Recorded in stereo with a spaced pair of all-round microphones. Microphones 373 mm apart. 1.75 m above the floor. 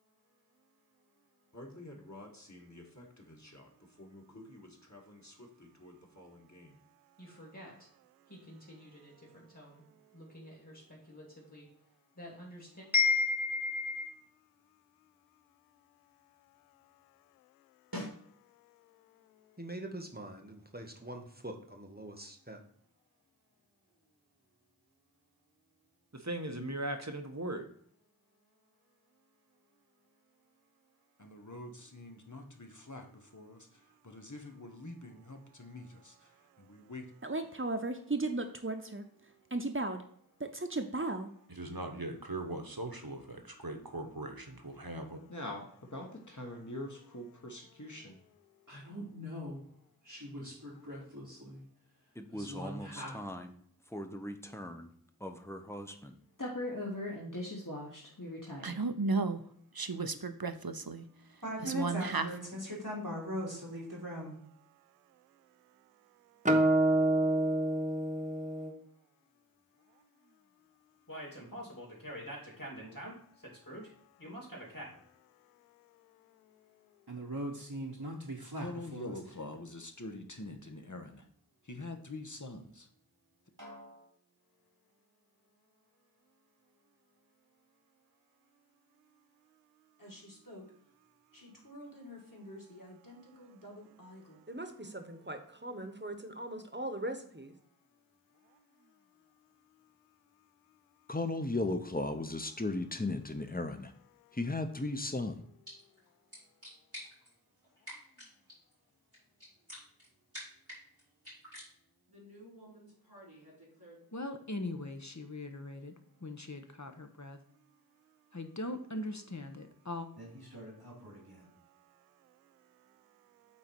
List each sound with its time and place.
1.5 s a man speaking: 45° left (ahead or behind), 1.6 m
7.2 s a woman speaking: 50° left (ahead or behind), 2 m
12.9 s a chime: 25° left (ahead or behind), 0.9 m
17.9 s a snare drum: 65° right (ahead or behind), 2.5 m
19.6 s a man speaking: 25° right (ahead or behind), 1.0 m
26.1 s a man speaking: 45° right (ahead or behind), 0.8 m
31.2 s a man speaking: 50° left (ahead or behind), 1.1 m
37.2 s a woman speaking: 35° right (ahead or behind), 0.6 m
41.5 s a man speaking: 70° right (ahead or behind), 1.0 m
45.3 s a man speaking: 50° left (ahead or behind), 1.0 m
48.7 s a woman speaking: 55° right (ahead or behind), 4 m
52.1 s a man speaking: 5° left (ahead or behind), 0.8 m
56.4 s a woman speaking: 55° left (ahead or behind), 1.2 m
58.6 s a woman speaking: 70° right (ahead or behind), 0.7 m
61.4 s a woman speaking: 55° right (ahead or behind), 3.5 m
66.5 s a guitar: 20° right (ahead or behind), 0.9 m
71.1 s a man speaking: 60° left (ahead or behind), 3 m
77.1 s a man speaking: 75° right (ahead or behind), 1.1 m
78.6 s a man speaking: 50° left (ahead or behind), 1.0 m
83.6 s a snare drum: 55° right (ahead or behind), 3 m
90.0 s a woman speaking: 60° left (ahead or behind), 2 m
94.5 s a woman speaking: 30° right (ahead or behind), 0.8 m
101.1 s a man speaking: 25° left (ahead or behind), 0.5 m
105.7 s a splash: 40° right (ahead or behind), 4.5 m
112.1 s a woman speaking: 70° right (ahead or behind), 4.5 m
114.1 s a woman speaking: 50° left (ahead or behind), 0.8 m
120.2 s a man speaking: 70° right (ahead or behind), 3 m